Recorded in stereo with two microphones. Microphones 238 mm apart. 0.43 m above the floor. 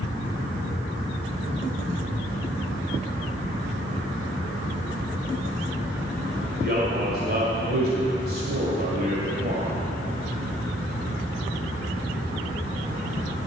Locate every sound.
6.6 s a man speaking: 40° right (ahead or behind), 2 m